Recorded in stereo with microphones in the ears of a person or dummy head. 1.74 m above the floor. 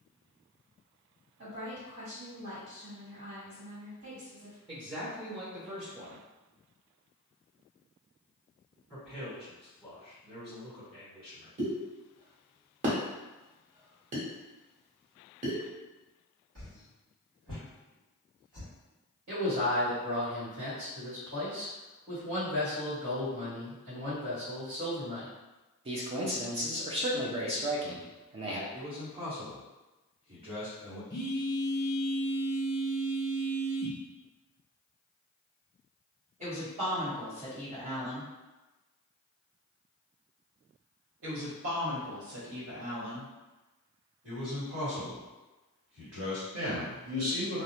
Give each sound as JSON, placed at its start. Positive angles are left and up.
{"t": 1.4, "sound": "a woman speaking", "side_deg": -55, "distance_m": 1.7}
{"t": 4.7, "sound": "a man speaking", "side_deg": -35, "distance_m": 0.6}
{"t": 8.9, "sound": "a man speaking", "side_deg": 0, "distance_m": 1.4}
{"t": 11.6, "sound": "a pop", "side_deg": -45, "distance_m": 0.8}
{"t": 16.6, "sound": "a whoosh", "side_deg": -45, "distance_m": 1.5}
{"t": 19.3, "sound": "a man speaking", "side_deg": -45, "distance_m": 1.6}
{"t": 25.9, "sound": "a man speaking", "side_deg": -30, "distance_m": 0.5}
{"t": 28.7, "sound": "a man speaking", "side_deg": -40, "distance_m": 1.4}
{"t": 31.1, "sound": "a phone buzzing", "side_deg": 15, "distance_m": 0.7}
{"t": 36.4, "sound": "a woman speaking", "side_deg": -40, "distance_m": 1.6}
{"t": 41.2, "sound": "a woman speaking", "side_deg": -70, "distance_m": 1.1}
{"t": 44.2, "sound": "a man speaking", "side_deg": -50, "distance_m": 1.6}
{"t": 46.5, "sound": "a man speaking", "side_deg": -75, "distance_m": 1.2}